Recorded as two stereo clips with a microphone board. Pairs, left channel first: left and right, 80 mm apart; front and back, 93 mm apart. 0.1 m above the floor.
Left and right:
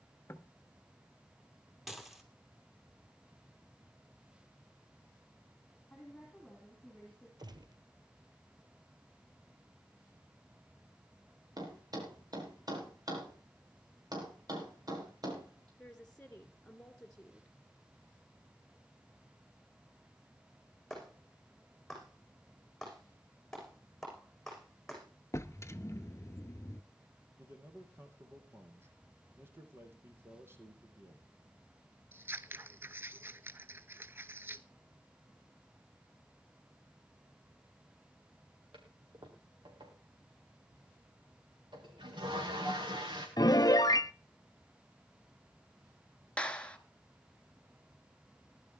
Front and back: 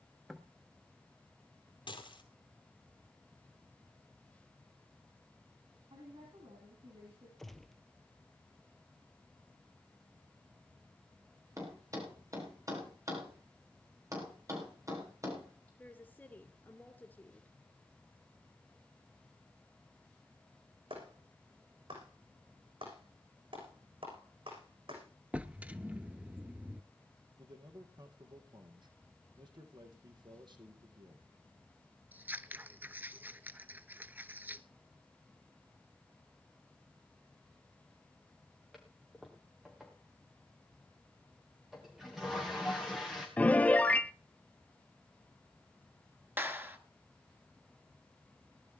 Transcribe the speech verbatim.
There is a city, a multitude. With another comfortable plunge, Mister Blaisby fell asleep again.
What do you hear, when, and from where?
0.3 s knocking: 90° left, 0.8 m
1.9 s dishes clattering: straight ahead, 2 m
5.9 s a woman speaking: 165° left, 5.5 m
7.4 s a gunshot: 90° right, 1.0 m
11.6 s a thud: 125° right, 5.5 m
15.8 s a woman speaking: 35° left, 1.6 m
20.9 s a clap: 175° left, 6.5 m
25.3 s a drawer: 110° left, 0.5 m
27.4 s a man speaking: 150° right, 3.5 m
32.1 s scissors: 125° right, 0.6 m
38.7 s a toilet flushing: 95° right, 4.5 m
43.4 s a piano: 70° left, 0.5 m
46.4 s a clap: 145° left, 1.2 m